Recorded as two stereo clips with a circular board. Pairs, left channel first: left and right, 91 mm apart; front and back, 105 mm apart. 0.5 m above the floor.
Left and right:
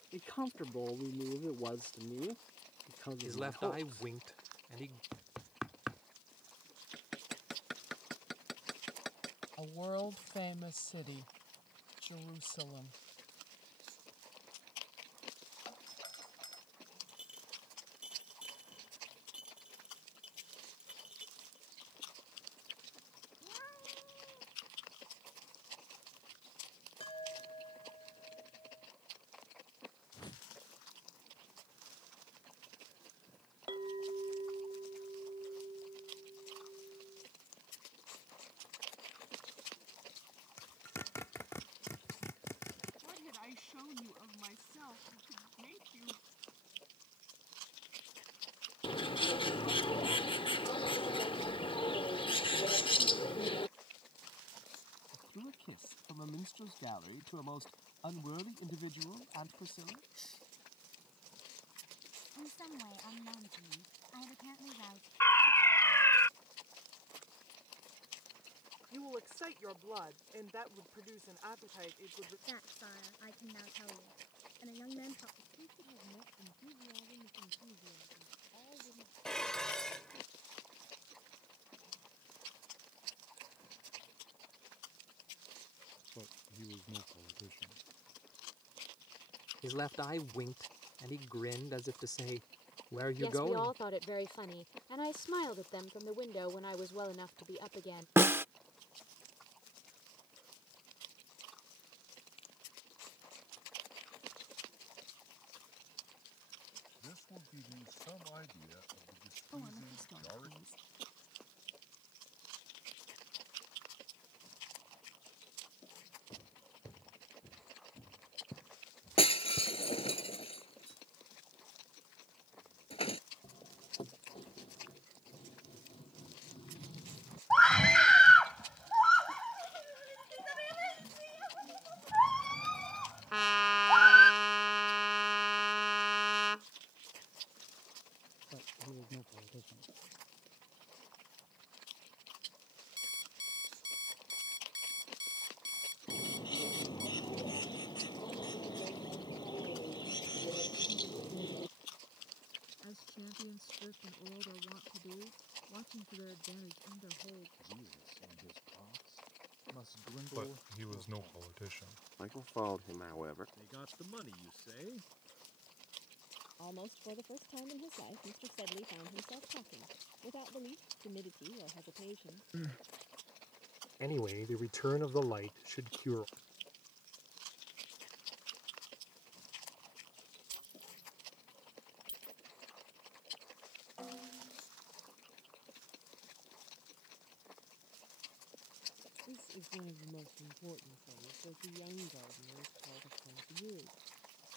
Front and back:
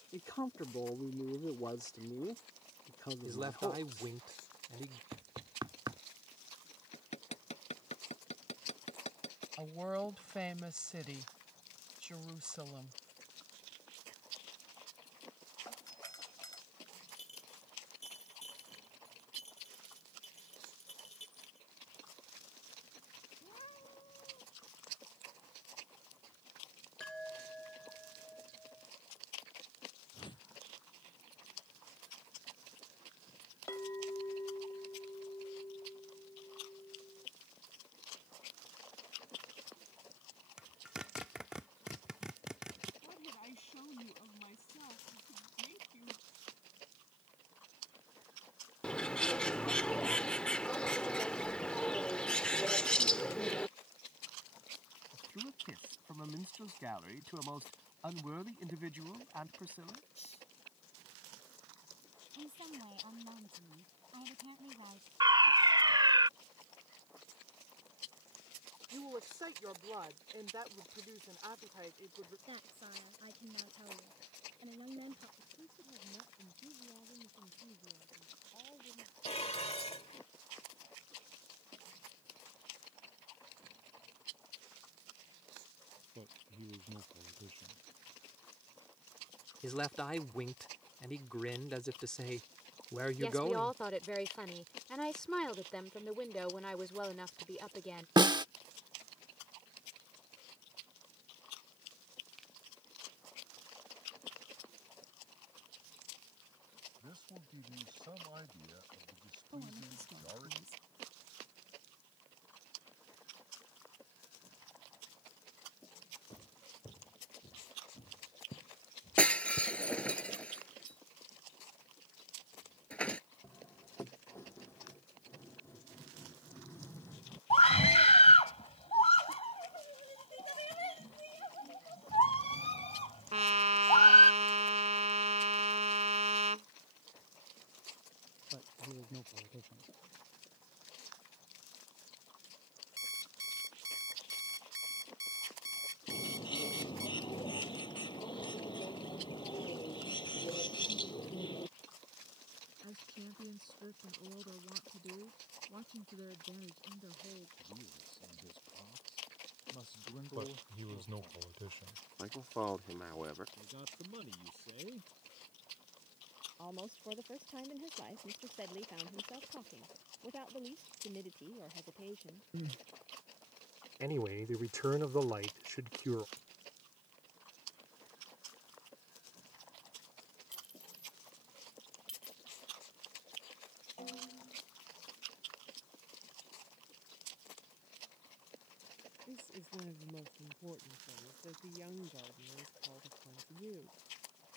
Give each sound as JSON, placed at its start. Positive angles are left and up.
{"t": 0.1, "sound": "a man speaking", "azimuth_deg": 25}
{"t": 3.2, "sound": "a man speaking", "azimuth_deg": -175}
{"t": 5.1, "sound": "knocking", "azimuth_deg": -175}
{"t": 6.9, "sound": "hammering", "azimuth_deg": 0}
{"t": 9.6, "sound": "a woman speaking", "azimuth_deg": 100}
{"t": 15.7, "sound": "a doorbell", "azimuth_deg": 55}
{"t": 17.1, "sound": "a clink", "azimuth_deg": -10}
{"t": 23.4, "sound": "a cat meowing", "azimuth_deg": 30}
{"t": 27.0, "sound": "a chime", "azimuth_deg": 85}
{"t": 30.1, "sound": "a whoosh", "azimuth_deg": 45}
{"t": 33.7, "sound": "a clink", "azimuth_deg": -60}
{"t": 40.6, "sound": "a zipper", "azimuth_deg": 105}
{"t": 43.0, "sound": "a woman speaking", "azimuth_deg": -5}
{"t": 48.8, "sound": "a bird", "azimuth_deg": 80}
{"t": 55.1, "sound": "a man speaking", "azimuth_deg": 105}
{"t": 60.1, "sound": "a hiss", "azimuth_deg": 5}
{"t": 62.4, "sound": "a woman speaking", "azimuth_deg": 145}
{"t": 65.2, "sound": "a fire alarm", "azimuth_deg": 145}
{"t": 68.9, "sound": "a woman speaking", "azimuth_deg": -140}
{"t": 72.5, "sound": "a woman speaking", "azimuth_deg": 145}
{"t": 75.4, "sound": "a woman speaking", "azimuth_deg": 75}
{"t": 79.2, "sound": "dishes clattering", "azimuth_deg": 5}
{"t": 86.2, "sound": "a man speaking", "azimuth_deg": 150}
{"t": 89.6, "sound": "a man speaking", "azimuth_deg": 80}
{"t": 93.2, "sound": "a woman speaking", "azimuth_deg": 85}
{"t": 98.2, "sound": "a snare drum", "azimuth_deg": -150}
{"t": 102.4, "sound": "a finger snap", "azimuth_deg": 90}
{"t": 107.0, "sound": "a man speaking", "azimuth_deg": 140}
{"t": 109.5, "sound": "a woman speaking", "azimuth_deg": 170}
{"t": 116.3, "sound": "footsteps", "azimuth_deg": 45}
{"t": 119.2, "sound": "breaking glass", "azimuth_deg": 80}
{"t": 123.4, "sound": "cutlery clinking", "azimuth_deg": 70}
{"t": 127.5, "sound": "a scream", "azimuth_deg": 5}
{"t": 133.3, "sound": "a trumpet", "azimuth_deg": 180}
{"t": 138.5, "sound": "a man speaking", "azimuth_deg": 105}
{"t": 143.0, "sound": "an alarm clock", "azimuth_deg": -120}
{"t": 146.1, "sound": "a bird", "azimuth_deg": 45}
{"t": 152.8, "sound": "a woman speaking", "azimuth_deg": 135}
{"t": 157.6, "sound": "a man speaking", "azimuth_deg": 45}
{"t": 160.3, "sound": "a man speaking", "azimuth_deg": 175}
{"t": 162.2, "sound": "a man speaking", "azimuth_deg": 80}
{"t": 163.6, "sound": "a man speaking", "azimuth_deg": 165}
{"t": 166.6, "sound": "a woman speaking", "azimuth_deg": 100}
{"t": 172.5, "sound": "crying", "azimuth_deg": 175}
{"t": 174.0, "sound": "a man speaking", "azimuth_deg": 130}
{"t": 176.4, "sound": "a splash", "azimuth_deg": -10}
{"t": 180.5, "sound": "a clink", "azimuth_deg": -95}
{"t": 184.0, "sound": "a snare drum", "azimuth_deg": 5}
{"t": 189.3, "sound": "a woman speaking", "azimuth_deg": 110}